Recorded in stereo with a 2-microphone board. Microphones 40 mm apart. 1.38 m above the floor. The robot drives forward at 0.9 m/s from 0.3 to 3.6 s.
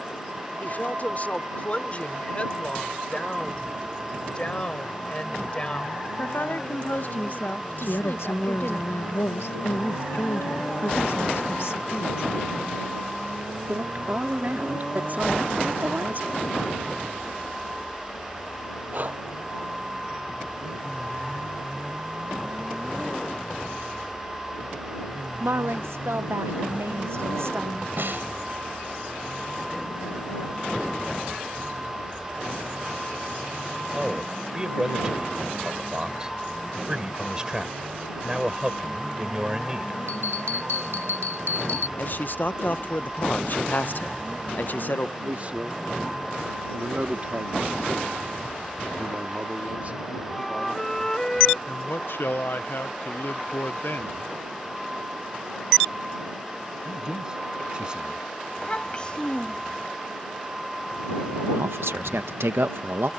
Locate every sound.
0.6 s a woman speaking: 40° left (ahead or behind); by 6.1 s 25° left (ahead or behind)
6.2 s a woman speaking: 50° left (ahead or behind)
7.8 s a woman speaking: 85° left
13.7 s a woman speaking: 45° right (ahead or behind)
18.9 s breathing: 45° right (ahead or behind)
25.4 s a woman speaking: 80° right
28.0 s a snare drum: 60° right (ahead or behind)
33.9 s a man speaking: 20° right (ahead or behind)
40.1 s a bell: 80° right
42.0 s a man speaking: 45° left (ahead or behind)
45.2 s a man speaking: 40° right (ahead or behind)
50.3 s a flute: 10° left (ahead or behind)
51.7 s a man speaking: 65° left (ahead or behind)
56.9 s a man speaking: 20° right (ahead or behind)
58.6 s a child speaking: 20° left (ahead or behind)
61.5 s a man speaking: 75° right (ahead or behind)